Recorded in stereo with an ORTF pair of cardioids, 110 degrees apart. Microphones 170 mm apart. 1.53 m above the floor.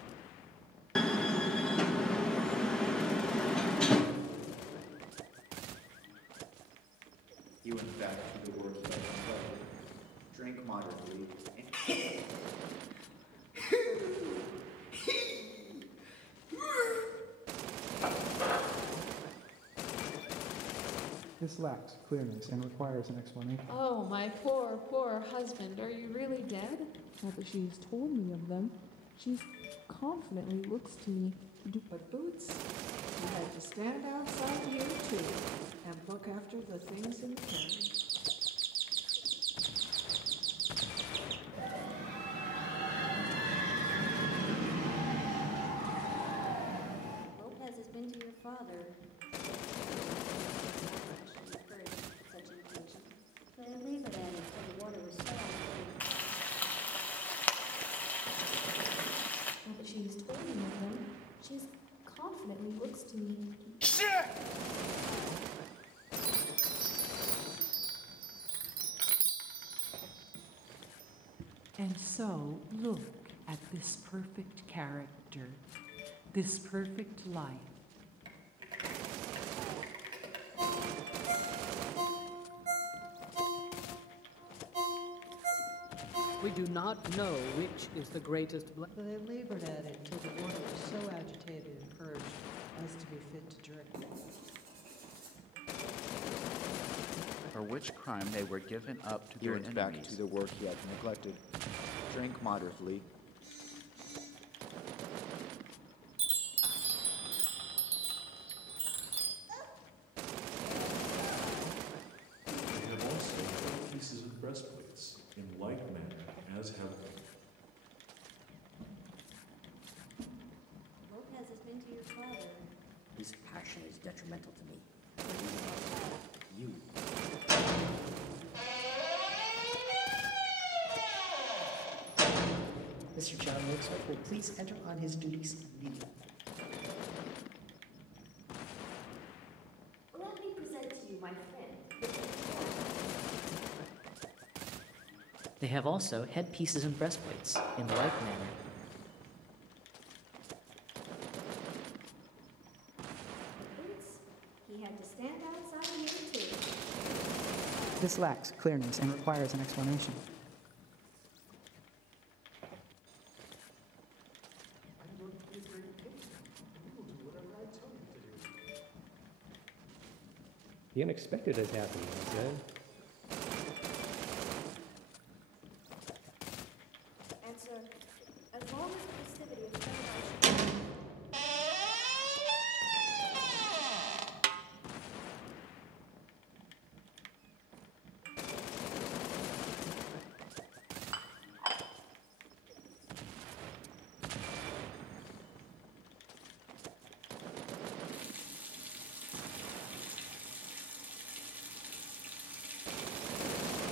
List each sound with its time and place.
0.9 s a door slam: 5° left, 1.6 m
7.6 s a man speaking: 60° right, 4.5 m
11.7 s a gasp: 5° left, 3 m
18.0 s dishes clattering: 15° right, 6.5 m
21.4 s a man speaking: 25° right, 0.9 m
23.7 s a woman speaking: 30° left, 1.4 m
27.2 s a woman speaking: 25° left, 0.6 m
31.9 s a woman speaking: 35° right, 2.5 m
37.5 s a doorbell: 60° right, 0.8 m
41.5 s a scream: 55° right, 7.5 m
47.4 s a woman speaking: 20° left, 3 m
53.6 s a woman speaking: 5° left, 4 m
56.0 s frying: 10° left, 1.6 m
59.6 s a woman speaking: 20° left, 3 m
63.8 s a shout: 5° left, 1.0 m
66.2 s a chime: 60° right, 1.4 m
71.8 s a woman speaking: 10° right, 0.8 m
78.2 s typing on a keyboard: 25° right, 3 m
80.6 s a ringtone: 45° right, 3.5 m
86.4 s a man speaking: 20° left, 0.7 m
89.0 s a woman speaking: straight ahead, 2.5 m
93.9 s writing: 60° right, 5 m
97.5 s a man speaking: 5° left, 0.6 m
99.4 s a man speaking: 35° left, 0.6 m
103.4 s a phone buzzing: 45° right, 8.5 m
106.2 s a chime: 40° right, 1.8 m
109.5 s a child speaking: 55° right, 2.5 m
112.7 s a man speaking: 60° right, 3 m
117.0 s a whoosh: 35° right, 3 m
121.1 s a woman speaking: 50° right, 3 m
123.2 s a man speaking: 15° left, 1.9 m
127.5 s a door slam: 20° right, 6.5 m
133.2 s a man speaking: 50° right, 2.5 m
140.1 s a woman speaking: 10° right, 8.5 m
145.6 s a man speaking: 5° right, 0.9 m
147.6 s dishes clattering: 60° right, 6.5 m
153.6 s a woman speaking: 35° right, 3 m
155.8 s a pop: 45° right, 9 m
158.0 s a man speaking: 20° right, 0.5 m
165.0 s a man speaking: 5° right, 6.5 m
170.9 s a man speaking: 45° right, 0.6 m
177.4 s a woman speaking: 35° left, 2 m
180.4 s a door slam: 45° right, 1.6 m
184.4 s a snare drum: 65° right, 0.7 m
191.1 s dishes clattering: 15° right, 1.5 m
198.1 s a running tap: 10° right, 1.9 m